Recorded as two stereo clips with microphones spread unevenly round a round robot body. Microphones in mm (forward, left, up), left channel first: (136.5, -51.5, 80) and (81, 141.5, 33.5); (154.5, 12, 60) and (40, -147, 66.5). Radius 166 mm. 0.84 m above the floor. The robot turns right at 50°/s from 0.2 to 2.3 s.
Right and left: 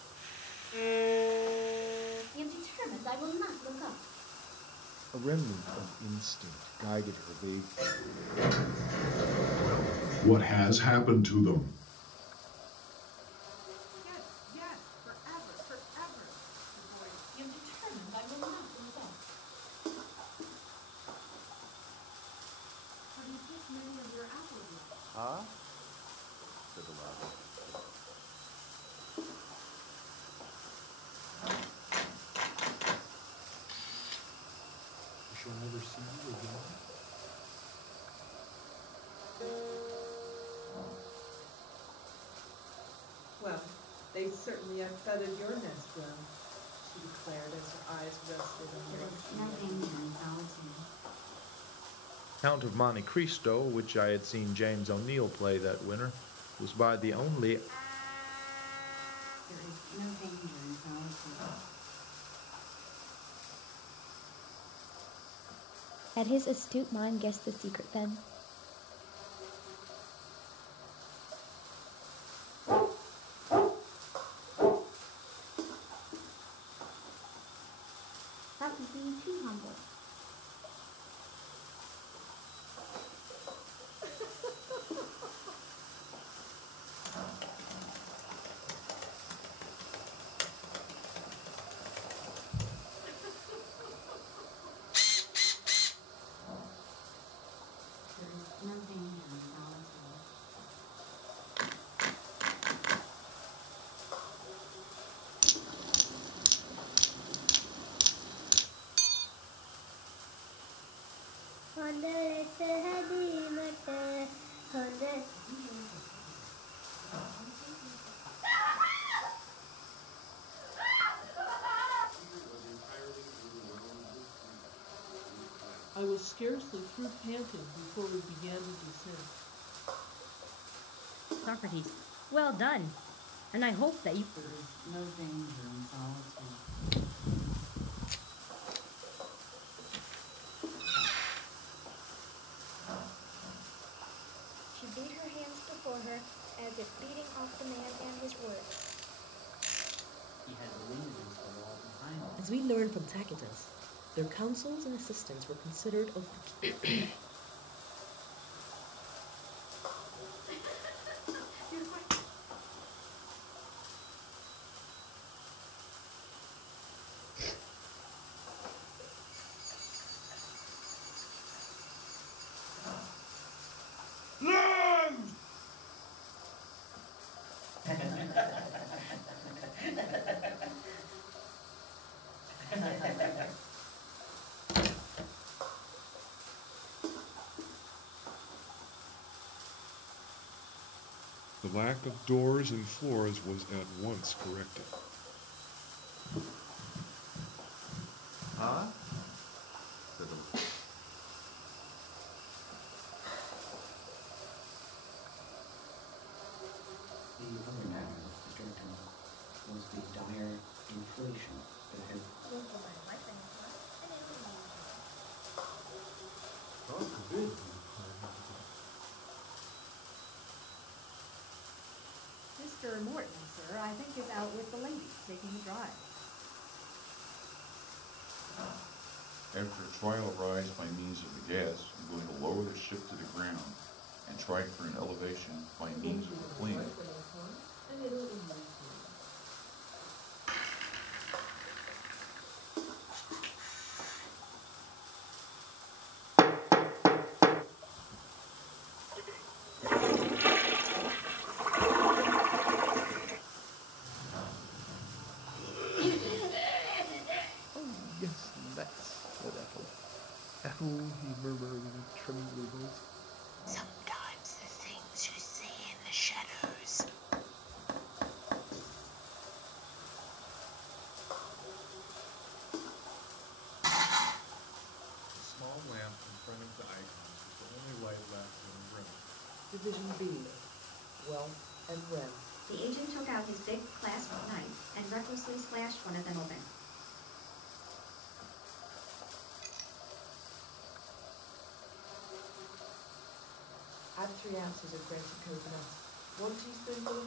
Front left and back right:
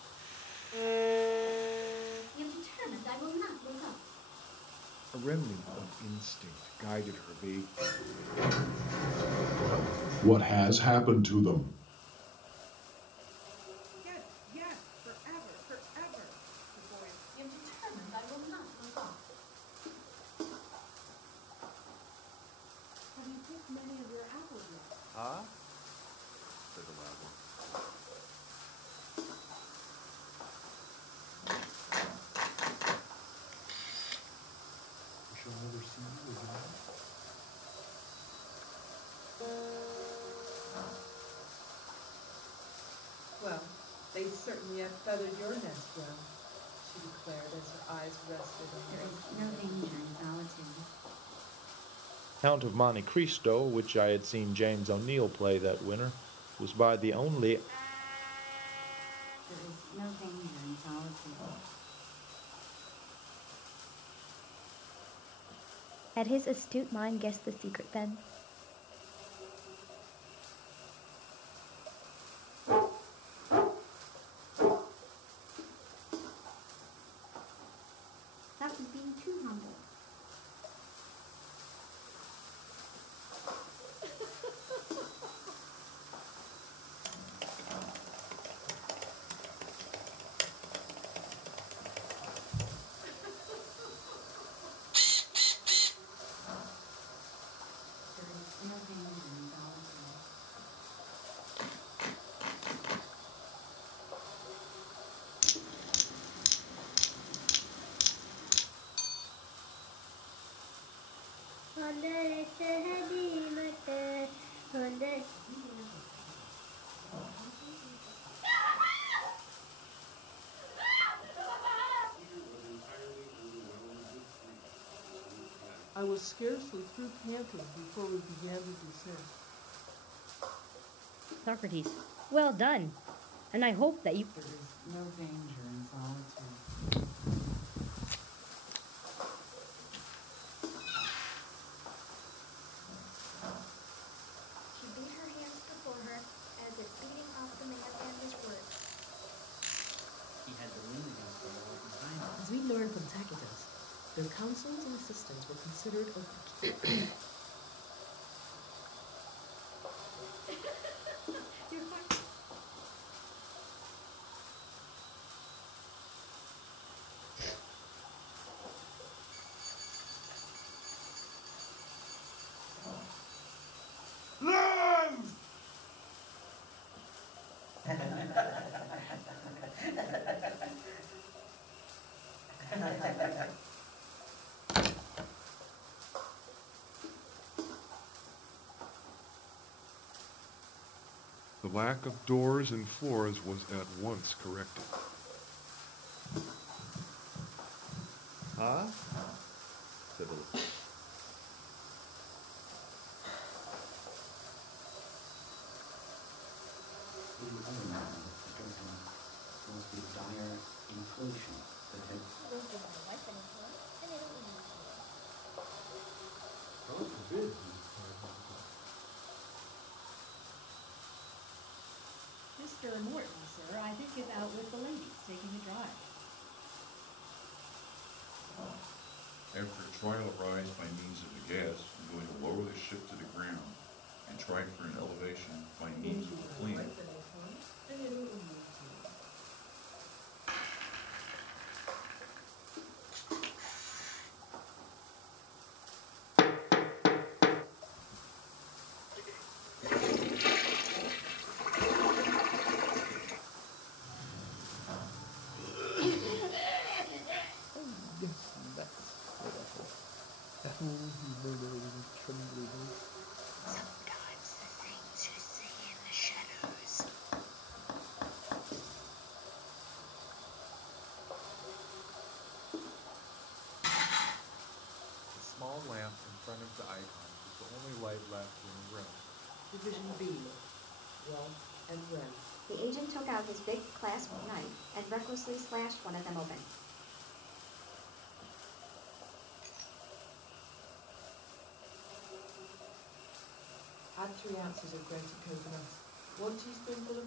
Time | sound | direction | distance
0.7 | a violin | 65° right | 0.9 m
2.3 | a woman speaking | 35° left | 2.5 m
5.1 | a man speaking | 135° left | 0.5 m
7.8 | a sliding door | 10° right | 3.5 m
9.6 | a man speaking | 65° right | 1.9 m
14.0 | a woman speaking | 90° right | 1.5 m
17.3 | a woman speaking | 20° right | 4 m
23.2 | a woman speaking | 75° right | 2.0 m
25.1 | a man speaking | 130° left | 0.6 m
31.5 | a clap | 15° right | 2.5 m
33.5 | a camera shutter | 115° right | 4 m
35.3 | a man speaking | 20° left | 2 m
39.4 | a guitar | 15° right | 4 m
43.4 | a woman speaking | 5° right | 3.5 m
48.9 | a woman speaking | 100° right | 2 m
52.4 | a man speaking | 85° right | 0.5 m
57.7 | a trumpet | 85° right | 1.5 m
59.5 | a woman speaking | 25° right | 2.5 m
66.2 | a woman speaking | 15° right | 0.5 m
72.7 | a dog barking | 155° right | 1.8 m
78.6 | a woman speaking | straight behind | 1.2 m
84.0 | a giggle | 165° right | 0.6 m
87.0 | typing on a keyboard | 90° right | 0.9 m
93.0 | a giggle | 110° right | 3.5 m
94.9 | a drill | 65° right | 0.8 m
98.2 | a woman speaking | 110° right | 3 m
101.6 | a clap | 125° left | 0.7 m
105.4 | dripping | 35° left | 1.0 m
109.0 | a bell | 125° left | 0.6 m
111.8 | singing | straight behind | 0.9 m
115.3 | a woman speaking | 170° right | 2 m
118.4 | a scream | 175° left | 1.5 m
122.2 | a man speaking | 110° right | 3.5 m
126.0 | a woman speaking | 10° right | 1.6 m
131.5 | a man speaking | 85° right | 0.5 m
134.3 | a woman speaking | 5° right | 3.5 m
136.7 | chewing | 25° right | 0.8 m
139.8 | a squeak | 70° left | 0.5 m
144.7 | a woman speaking | 55° left | 1.3 m
148.7 | a rattle | 155° left | 0.8 m
150.5 | a man speaking | 155° right | 1.4 m
152.4 | a woman speaking | 75° left | 0.9 m
156.6 | a cough | 75° right | 0.5 m
160.2 | a giggle | 75° right | 2.5 m
162.1 | breaking glass | 170° left | 0.6 m
167.4 | a whoosh | 170° left | 1.5 m
169.3 | keys jangling | 130° right | 3 m
174.4 | a shout | 15° right | 2.5 m
177.8 | laughter | 20° right | 4 m
184.7 | tearing paper | 40° right | 1.1 m
191.6 | a man speaking | 25° right | 0.6 m
196.2 | tapping | 15° right | 4 m
198.6 | a man speaking | 85° right | 0.8 m
200.5 | a snare drum | 5° right | 2.5 m
203.2 | breathing | straight ahead | 2.5 m
207.4 | a man speaking | 20° right | 3.5 m
212.4 | a woman speaking | 75° right | 1.4 m
216.9 | a man speaking | 170° right | 1.6 m
222.6 | a woman speaking | straight behind | 1.0 m
229.5 | a man speaking | 40° left | 2 m
235.9 | a woman speaking | 150° right | 2.5 m
240.5 | a rattle | 165° left | 1.3 m
243.1 | a camera shutter | 120° right | 3 m
246.4 | hammering | 35° left | 0.9 m
248.0 | a toilet flushing | 40° left | 0.6 m
254.0 | a cough | 10° right | 3 m
257.8 | a man speaking | 35° left | 0.6 m
263.7 | whispering | 25° left | 0.6 m
266.6 | tapping | 70° left | 1.2 m
268.7 | writing | 80° right | 1.8 m
273.8 | dishes clattering | 35° left | 1.2 m
275.4 | a man speaking | 50° right | 1.4 m
279.7 | a woman speaking | 45° left | 1.6 m
282.7 | a woman speaking | 50° right | 2.5 m
289.6 | a clink | 150° left | 0.8 m
294.1 | a woman speaking | 5° right | 3.5 m